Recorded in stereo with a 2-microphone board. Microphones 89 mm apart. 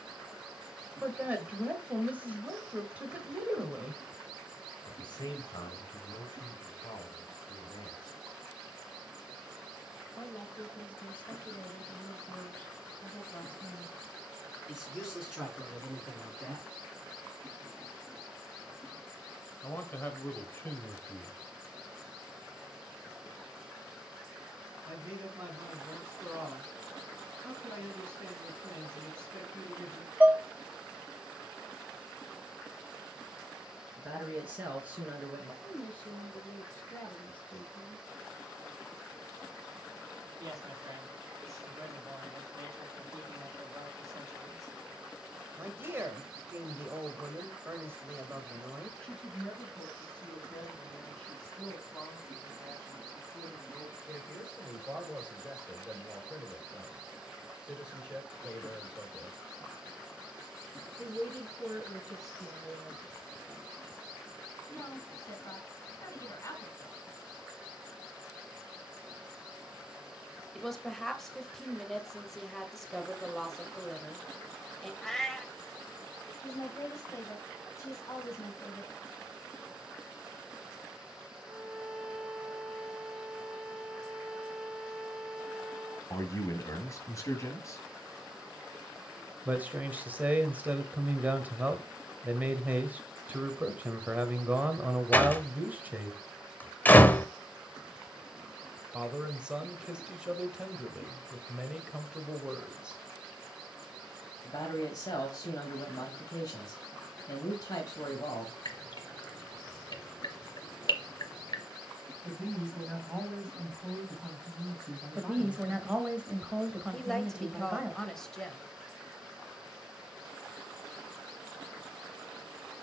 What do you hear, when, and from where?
1.0 s a woman speaking: 15° right (ahead or behind), 1.5 m
4.8 s a man speaking: 60° left (ahead or behind), 2 m
10.2 s a woman speaking: 25° left (ahead or behind), 1.6 m
14.7 s a man speaking: 5° right (ahead or behind), 4 m
19.6 s a man speaking: 25° left (ahead or behind), 1.4 m
24.8 s a man speaking: 25° right (ahead or behind), 3 m
30.2 s dishes clattering: 20° right (ahead or behind), 0.6 m
34.0 s a man speaking: 20° right (ahead or behind), 3.5 m
35.6 s a woman speaking: 20° left (ahead or behind), 1.2 m
40.4 s a man speaking: 40° right (ahead or behind), 3 m
45.6 s a man speaking: 25° right (ahead or behind), 1.2 m
49.0 s a woman speaking: 10° left (ahead or behind), 2.5 m
54.0 s a man speaking: 10° right (ahead or behind), 4 m
61.0 s a woman speaking: 40° right (ahead or behind), 4 m
64.7 s a woman speaking: 35° left (ahead or behind), 2.5 m
70.5 s a woman speaking: 5° left (ahead or behind), 1.1 m
75.0 s a cat meowing: 5° left (ahead or behind), 0.7 m
76.4 s a woman speaking: 35° left (ahead or behind), 1.4 m
81.5 s a violin: 10° right (ahead or behind), 1.4 m
86.1 s a man speaking: 40° left (ahead or behind), 1.7 m
89.5 s a man speaking: 20° right (ahead or behind), 1.1 m
95.1 s a door slam: 20° left (ahead or behind), 0.6 m
98.9 s a man speaking: 10° right (ahead or behind), 1.0 m
104.4 s a man speaking: 45° left (ahead or behind), 1.6 m
108.7 s dripping: 60° left (ahead or behind), 0.9 m
112.2 s a woman speaking: 10° right (ahead or behind), 2.5 m
115.2 s a woman speaking: 10° right (ahead or behind), 1.2 m
116.9 s a woman speaking: 5° left (ahead or behind), 1.0 m